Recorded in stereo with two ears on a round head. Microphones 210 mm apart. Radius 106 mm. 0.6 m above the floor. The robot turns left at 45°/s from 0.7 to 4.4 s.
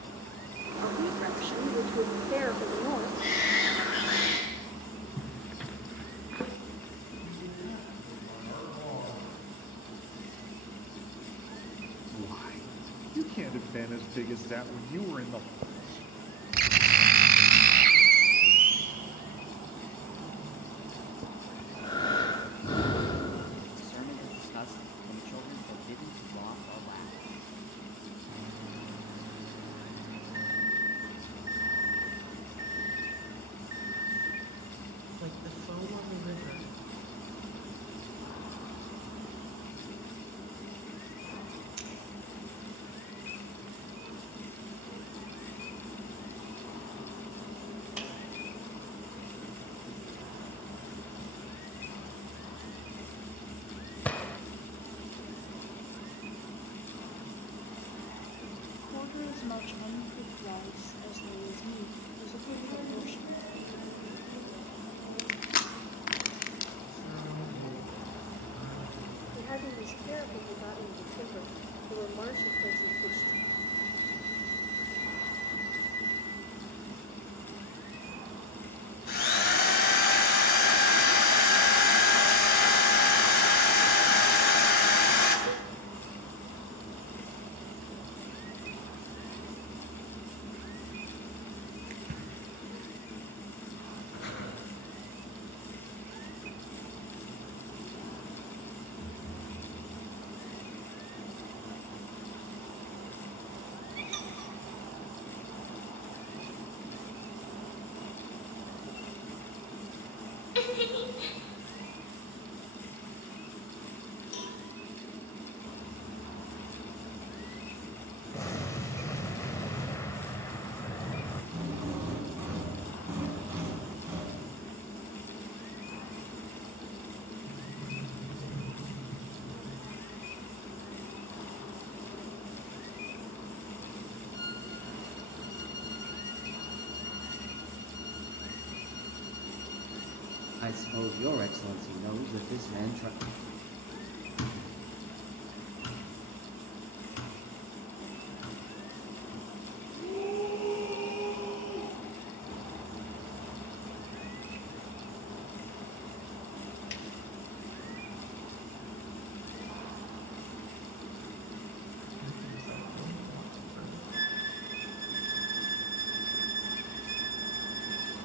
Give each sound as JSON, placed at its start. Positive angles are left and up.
{"t": 0.8, "sound": "a woman speaking", "azimuth_deg": -100, "distance_m": 1.8}
{"t": 3.2, "sound": "a shout", "azimuth_deg": 145, "distance_m": 8.5}
{"t": 5.2, "sound": "a zipper", "side_deg": 0, "distance_m": 1.9}
{"t": 7.2, "sound": "a man speaking", "side_deg": 40, "distance_m": 5.0}
{"t": 12.1, "sound": "a man speaking", "side_deg": 5, "distance_m": 1.0}
{"t": 15.6, "sound": "writing", "side_deg": -45, "distance_m": 1.1}
{"t": 21.6, "sound": "breathing", "side_deg": 20, "distance_m": 1.3}
{"t": 23.8, "sound": "a man speaking", "side_deg": 35, "distance_m": 0.8}
{"t": 28.3, "sound": "a microwave", "side_deg": -15, "distance_m": 3.5}
{"t": 35.2, "sound": "a woman speaking", "side_deg": -55, "distance_m": 2.0}
{"t": 41.8, "sound": "scissors", "side_deg": -25, "distance_m": 4.0}
{"t": 48.0, "sound": "a snare drum", "side_deg": -5, "distance_m": 3.0}
{"t": 54.0, "sound": "a gunshot", "side_deg": 5, "distance_m": 0.9}
{"t": 58.7, "sound": "a woman speaking", "side_deg": 30, "distance_m": 1.2}
{"t": 62.5, "sound": "a woman speaking", "side_deg": 80, "distance_m": 9.0}
{"t": 65.2, "sound": "crushing", "side_deg": 40, "distance_m": 1.4}
{"t": 66.8, "sound": "a man speaking", "side_deg": 75, "distance_m": 8.0}
{"t": 69.3, "sound": "a woman speaking", "side_deg": 15, "distance_m": 1.9}
{"t": 72.3, "sound": "a flute", "side_deg": 75, "distance_m": 3.5}
{"t": 79.1, "sound": "a drill", "side_deg": 45, "distance_m": 3.5}
{"t": 85.5, "sound": "a cowbell", "side_deg": -85, "distance_m": 0.5}
{"t": 91.9, "sound": "a splash", "side_deg": -40, "distance_m": 2.5}
{"t": 94.1, "sound": "breathing", "side_deg": 50, "distance_m": 6.0}
{"t": 99.0, "sound": "a thud", "side_deg": 70, "distance_m": 6.0}
{"t": 104.0, "sound": "a squeak", "side_deg": -65, "distance_m": 3.0}
{"t": 110.5, "sound": "a giggle", "side_deg": 60, "distance_m": 3.0}
{"t": 114.3, "sound": "a cowbell", "side_deg": 65, "distance_m": 3.0}
{"t": 118.3, "sound": "an explosion", "side_deg": 15, "distance_m": 1.5}
{"t": 121.5, "sound": "a drill", "side_deg": -10, "distance_m": 6.0}
{"t": 127.5, "sound": "a sliding door", "side_deg": 45, "distance_m": 2.5}
{"t": 134.3, "sound": "a violin", "side_deg": 15, "distance_m": 1.7}
{"t": 140.6, "sound": "a man speaking", "side_deg": -45, "distance_m": 1.4}
{"t": 143.2, "sound": "an alarm clock", "side_deg": 85, "distance_m": 3.0}
{"t": 149.9, "sound": "a scream", "side_deg": 25, "distance_m": 8.0}
{"t": 156.9, "sound": "a snare drum", "side_deg": 50, "distance_m": 2.5}
{"t": 162.2, "sound": "a woman speaking", "side_deg": -65, "distance_m": 3.5}
{"t": 164.1, "sound": "a violin", "side_deg": -15, "distance_m": 2.5}